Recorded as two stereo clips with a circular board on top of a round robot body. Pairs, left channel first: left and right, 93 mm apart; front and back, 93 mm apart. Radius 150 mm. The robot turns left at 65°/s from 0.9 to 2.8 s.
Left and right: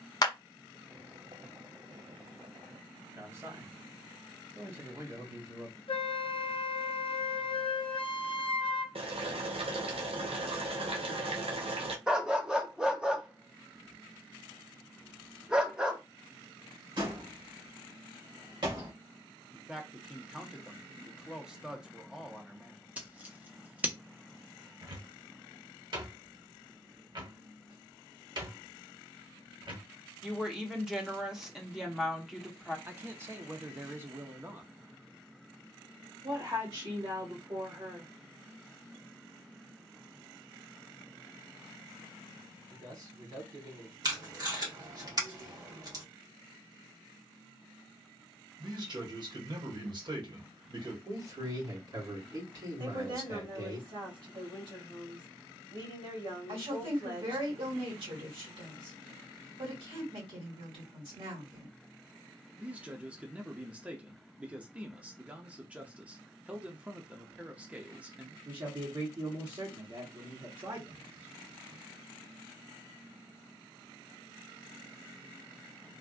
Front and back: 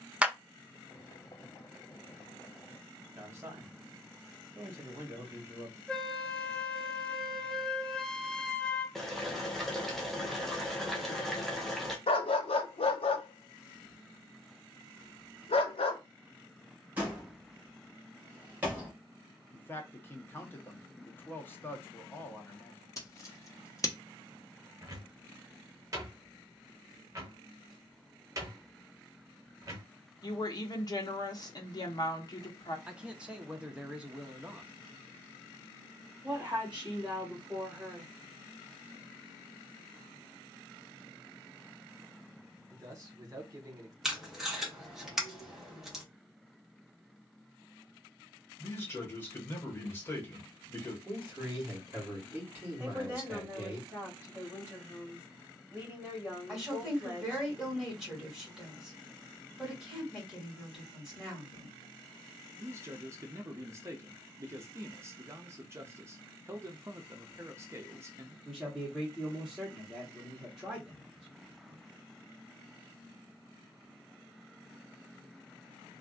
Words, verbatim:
Outside. Let me take a window if you look. In fact, the king counted them. The twelve studs were all on her map. You were even generous in the amount you deprived. I can't say whether there is a will or not. What had she thou before her? Thus, without giving any... These judges could never be mistaken, because... We three had covered eighteen they miles were then that on their day. Way south to their winter homes, leading their young... I shall think her very ill-natured if she does. But it can't make any real difference now, then. These judges could never be mistaken, because Themis, the goddess of justice, held in front of them a pair of scales, and... We shall be a great deal more certain of that when we have tried them.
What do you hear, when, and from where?
0.2 s a clap: 110° left, 0.9 m
3.1 s a man speaking: 135° right, 1.6 m
5.9 s a flute: 80° left, 0.8 m
8.9 s boiling: 85° right, 0.9 m
12.1 s a dog barking: 10° right, 0.8 m
17.0 s a door slam: 110° right, 1.9 m
19.5 s a man speaking: 20° right, 1.1 m
23.0 s scissors: 25° right, 1.3 m
24.8 s a cupboard door: 125° right, 1.1 m
30.2 s a woman speaking: 10° right, 1.2 m
32.9 s a man speaking: 115° right, 1.0 m
36.2 s a woman speaking: 110° right, 2.0 m
42.7 s a man speaking: 125° right, 1.7 m
44.0 s tape being pulled: 95° right, 1.8 m
48.6 s a man speaking: 65° right, 2.0 m
51.0 s a man speaking: 115° right, 2.5 m
52.8 s a woman speaking: 110° right, 2 m
56.5 s a woman speaking: 95° right, 2.5 m
62.6 s a man speaking: 155° right, 0.8 m
68.5 s a man speaking: 95° right, 1.5 m